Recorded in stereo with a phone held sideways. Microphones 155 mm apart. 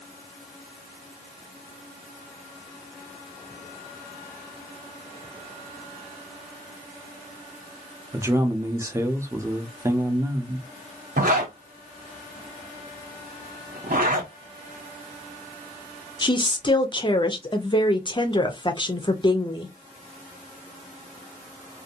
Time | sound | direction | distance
8.1 | a man speaking | 20° right (ahead or behind) | 0.7 m
11.2 | a zipper | 65° right (ahead or behind) | 0.8 m
16.2 | a woman speaking | 30° left (ahead or behind) | 0.5 m